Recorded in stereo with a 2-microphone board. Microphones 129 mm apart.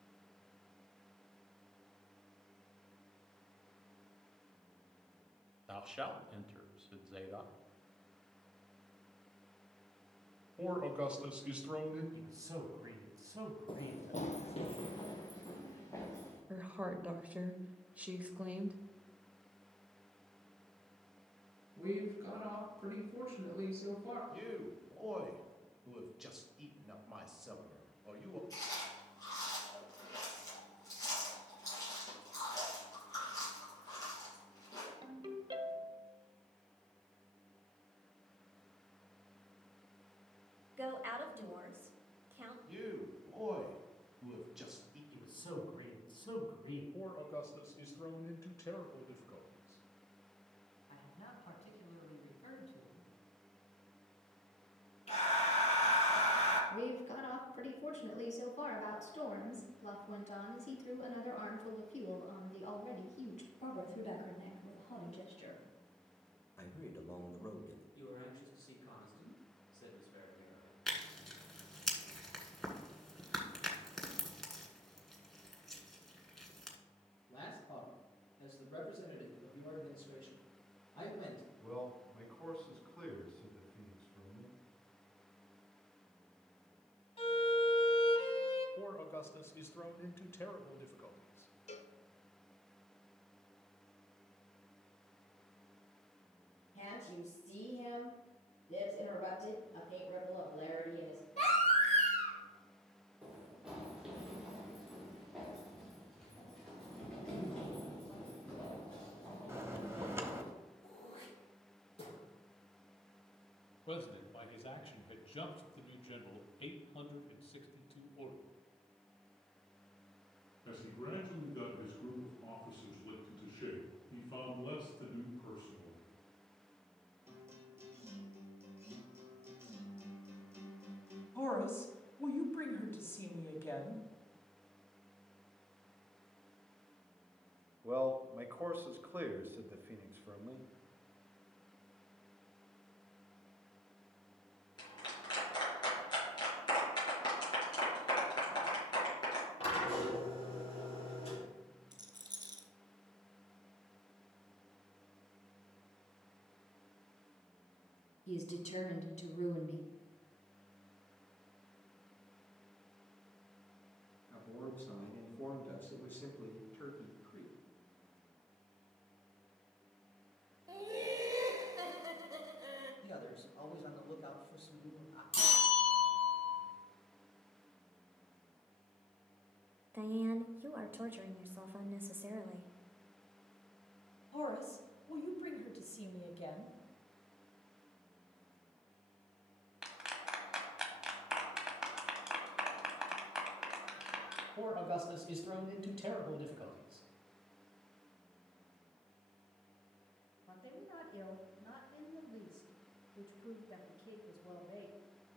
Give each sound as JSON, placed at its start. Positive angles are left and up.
{"t": 5.7, "sound": "a man speaking", "side_deg": -5, "distance_m": 1.2}
{"t": 10.6, "sound": "a man speaking", "side_deg": -10, "distance_m": 1.5}
{"t": 12.1, "sound": "a man speaking", "side_deg": -25, "distance_m": 2.0}
{"t": 13.7, "sound": "running footsteps", "side_deg": 40, "distance_m": 1.0}
{"t": 16.5, "sound": "a woman speaking", "side_deg": -10, "distance_m": 0.9}
{"t": 21.8, "sound": "a woman speaking", "side_deg": -20, "distance_m": 5.0}
{"t": 24.3, "sound": "a man speaking", "side_deg": -5, "distance_m": 1.4}
{"t": 28.5, "sound": "chewing", "side_deg": 30, "distance_m": 5.5}
{"t": 35.0, "sound": "a ringtone", "side_deg": -35, "distance_m": 1.1}
{"t": 40.8, "sound": "a woman speaking", "side_deg": -15, "distance_m": 1.5}
{"t": 42.7, "sound": "a man speaking", "side_deg": -5, "distance_m": 1.6}
{"t": 45.1, "sound": "a man speaking", "side_deg": 40, "distance_m": 3.0}
{"t": 46.9, "sound": "a man speaking", "side_deg": 25, "distance_m": 1.0}
{"t": 50.9, "sound": "a man speaking", "side_deg": 60, "distance_m": 2.5}
{"t": 55.1, "sound": "breathing", "side_deg": 65, "distance_m": 3.0}
{"t": 56.7, "sound": "a woman speaking", "side_deg": 65, "distance_m": 3.0}
{"t": 63.6, "sound": "a woman speaking", "side_deg": 60, "distance_m": 2.5}
{"t": 66.6, "sound": "a man speaking", "side_deg": 20, "distance_m": 1.3}
{"t": 67.9, "sound": "a man speaking", "side_deg": 35, "distance_m": 5.0}
{"t": 70.9, "sound": "tearing paper", "side_deg": 0, "distance_m": 1.8}
{"t": 77.3, "sound": "a man speaking", "side_deg": 30, "distance_m": 5.5}
{"t": 81.6, "sound": "a man speaking", "side_deg": 5, "distance_m": 2.5}
{"t": 87.2, "sound": "a violin", "side_deg": 50, "distance_m": 1.3}
{"t": 88.8, "sound": "a man speaking", "side_deg": 20, "distance_m": 1.1}
{"t": 91.7, "sound": "a cowbell", "side_deg": 65, "distance_m": 0.7}
{"t": 96.8, "sound": "a woman speaking", "side_deg": 65, "distance_m": 2.5}
{"t": 101.4, "sound": "a baby crying", "side_deg": 65, "distance_m": 3.0}
{"t": 103.2, "sound": "running footsteps", "side_deg": -10, "distance_m": 4.0}
{"t": 109.5, "sound": "a bell", "side_deg": -20, "distance_m": 1.2}
{"t": 110.8, "sound": "throat clearing", "side_deg": 50, "distance_m": 5.5}
{"t": 113.9, "sound": "a man speaking", "side_deg": 50, "distance_m": 1.5}
{"t": 120.7, "sound": "a man speaking", "side_deg": 40, "distance_m": 3.5}
{"t": 127.3, "sound": "a guitar", "side_deg": -20, "distance_m": 2.5}
{"t": 131.3, "sound": "a woman speaking", "side_deg": 20, "distance_m": 2.0}
{"t": 137.8, "sound": "a man speaking", "side_deg": -20, "distance_m": 1.0}
{"t": 144.8, "sound": "a clap", "side_deg": 35, "distance_m": 5.0}
{"t": 149.6, "sound": "a drill", "side_deg": 50, "distance_m": 5.5}
{"t": 151.9, "sound": "a rattle", "side_deg": -35, "distance_m": 1.2}
{"t": 158.3, "sound": "a woman speaking", "side_deg": 65, "distance_m": 2.5}
{"t": 164.3, "sound": "a man speaking", "side_deg": 15, "distance_m": 3.5}
{"t": 170.7, "sound": "laughter", "side_deg": -30, "distance_m": 1.0}
{"t": 173.0, "sound": "a man speaking", "side_deg": 45, "distance_m": 1.8}
{"t": 175.3, "sound": "a bell", "side_deg": 50, "distance_m": 2.5}
{"t": 179.9, "sound": "a woman speaking", "side_deg": -15, "distance_m": 0.9}
{"t": 184.3, "sound": "a woman speaking", "side_deg": 55, "distance_m": 1.5}
{"t": 189.8, "sound": "a clap", "side_deg": -5, "distance_m": 1.9}
{"t": 194.6, "sound": "a man speaking", "side_deg": -35, "distance_m": 1.7}
{"t": 200.5, "sound": "a woman speaking", "side_deg": 35, "distance_m": 1.9}